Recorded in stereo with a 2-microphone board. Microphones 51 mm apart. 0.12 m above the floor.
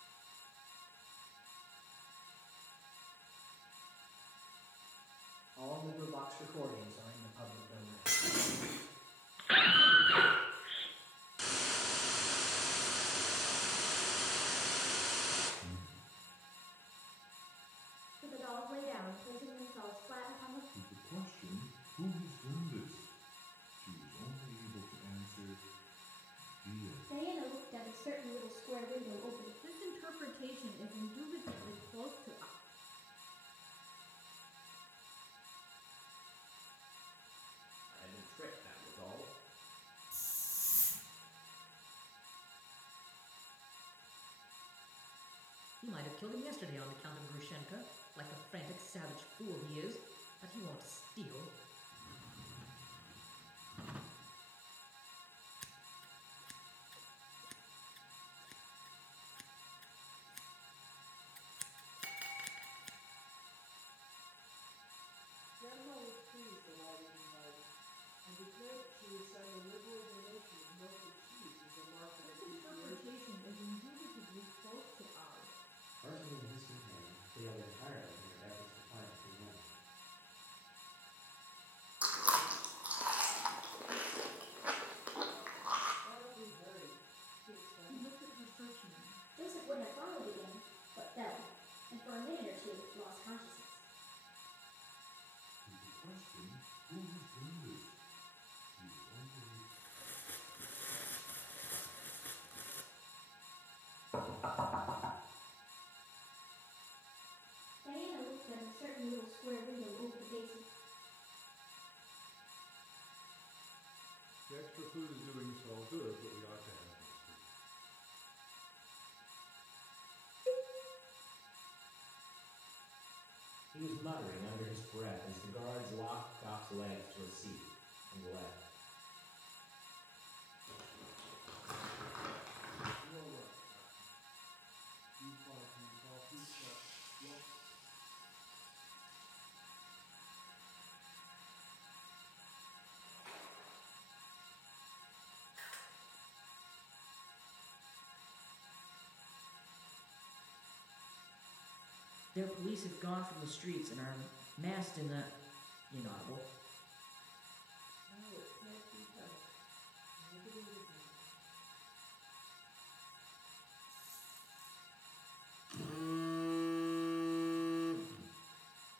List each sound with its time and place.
5.6 s a man speaking: 55° right (ahead or behind), 3.5 m
8.1 s breaking glass: 20° right (ahead or behind), 4.5 m
9.4 s a scream: 5° right (ahead or behind), 1.3 m
11.4 s a hiss: centre (ahead or behind), 1.4 m
15.6 s breathing: 40° right (ahead or behind), 1.3 m
18.2 s a woman speaking: 20° left (ahead or behind), 2 m
20.7 s a man speaking: 35° left (ahead or behind), 2.0 m
27.1 s a woman speaking: 65° right (ahead or behind), 2.5 m
29.6 s a woman speaking: 30° right (ahead or behind), 1.2 m
31.5 s a cupboard door: 70° left (ahead or behind), 1.9 m
37.9 s a man speaking: 45° left (ahead or behind), 1.6 m
40.1 s a hiss: 85° left, 1.8 m
45.8 s a man speaking: centre (ahead or behind), 1.3 m
51.9 s a drawer: 25° right (ahead or behind), 0.7 m
55.6 s scissors: 10° left (ahead or behind), 0.5 m
62.0 s a bell: 30° right (ahead or behind), 1.1 m
65.6 s a woman speaking: 40° right (ahead or behind), 3.5 m
72.2 s a woman speaking: 55° right (ahead or behind), 3 m
76.0 s a man speaking: 70° right (ahead or behind), 4 m
82.0 s chewing: 30° right (ahead or behind), 1.1 m
86.0 s a woman speaking: 55° right (ahead or behind), 4 m
87.9 s a woman speaking: 20° left (ahead or behind), 1.6 m
89.4 s a woman speaking: 65° right (ahead or behind), 4.5 m
95.7 s a man speaking: 65° right (ahead or behind), 5.5 m
99.7 s tearing paper: 40° left (ahead or behind), 0.8 m
104.1 s knocking: 10° left (ahead or behind), 1.7 m
107.8 s a woman speaking: 5° right (ahead or behind), 3.5 m
114.5 s a man speaking: 20° right (ahead or behind), 1.5 m
120.5 s a cowbell: 20° left (ahead or behind), 1.2 m
123.7 s a man speaking: 35° right (ahead or behind), 3.5 m
130.7 s crumpling: 20° right (ahead or behind), 2.5 m
133.0 s a man speaking: 40° right (ahead or behind), 2.5 m
136.4 s frying: 5° right (ahead or behind), 4 m
143.0 s a splash: 70° right (ahead or behind), 5 m
145.6 s a camera shutter: 15° left (ahead or behind), 1.9 m
152.3 s a man speaking: 5° right (ahead or behind), 1.4 m
158.1 s a woman speaking: 65° right (ahead or behind), 2.5 m
163.9 s a dropped coin: 75° right (ahead or behind), 2 m
165.7 s a phone buzzing: 15° left (ahead or behind), 0.6 m